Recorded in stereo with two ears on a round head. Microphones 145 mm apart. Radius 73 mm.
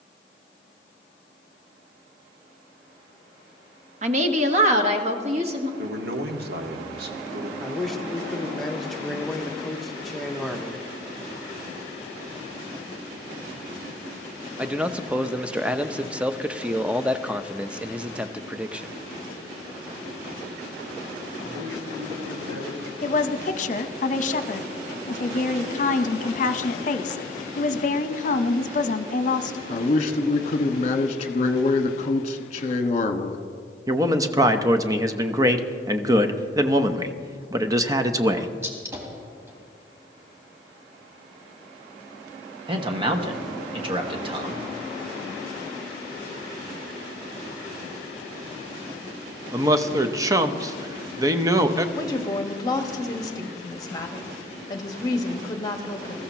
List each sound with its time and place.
4.0 s a woman speaking: 45° right (ahead or behind), 1.0 m; by 5.7 s 40° right (ahead or behind), 1.9 m
5.8 s a man speaking: 65° right (ahead or behind), 1.6 m
7.6 s a man speaking: centre (ahead or behind), 0.9 m
14.6 s a man speaking: 10° right (ahead or behind), 0.5 m
21.4 s a man speaking: 75° right (ahead or behind), 4.5 m
23.0 s a woman speaking: 50° left (ahead or behind), 0.8 m
29.7 s a man speaking: 40° left (ahead or behind), 1.3 m
33.9 s a man speaking: 20° right (ahead or behind), 0.8 m
38.6 s a gunshot: 15° right (ahead or behind), 2 m
42.7 s a man speaking: 30° right (ahead or behind), 1.4 m
49.5 s a man speaking: 20° right (ahead or behind), 0.8 m
52.0 s a woman speaking: 25° left (ahead or behind), 1.4 m